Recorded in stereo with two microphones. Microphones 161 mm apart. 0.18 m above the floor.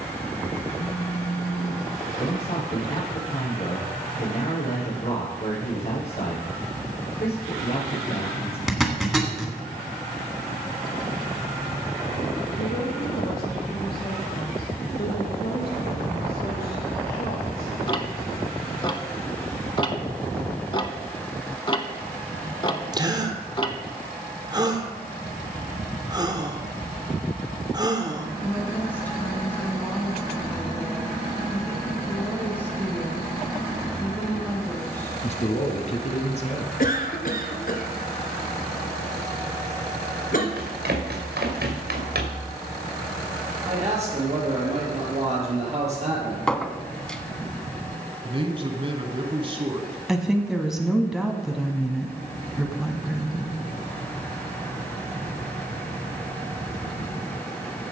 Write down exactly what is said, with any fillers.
Himself an Afrikaner boy, the narrow ledge of rock where he was outside, Chris took the Afrikaans. The road was crossed at all stations, with an acknowledgement from the station shops. My best times are long behind there. Glorious feeling. Even wonder. Mister Wall, they took it inside. I asked them whether I might not lodge in the house that night. Names of men of every sort. I think there is no doubt that I mean it, replied Brandon.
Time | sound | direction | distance
0.8 | a phone buzzing | 65° left (ahead or behind) | 2.5 m
2.2 | a man speaking | 70° left (ahead or behind) | 6 m
8.7 | a zipper | centre (ahead or behind) | 1.9 m
12.6 | a woman speaking | 75° left (ahead or behind) | 6 m
17.9 | ticking | 30° left (ahead or behind) | 0.8 m
22.9 | a gasp | 25° right (ahead or behind) | 1.5 m
28.4 | a woman speaking | 10° left (ahead or behind) | 2 m
35.2 | a man speaking | 45° left (ahead or behind) | 1.5 m
36.8 | a cough | 60° left (ahead or behind) | 2.0 m
40.6 | running footsteps | 85° right | 4.5 m
43.7 | a man speaking | 40° right (ahead or behind) | 5 m
46.5 | a clink | 5° left (ahead or behind) | 0.8 m
48.2 | a man speaking | 35° right (ahead or behind) | 1.5 m
50.1 | a woman speaking | centre (ahead or behind) | 1.1 m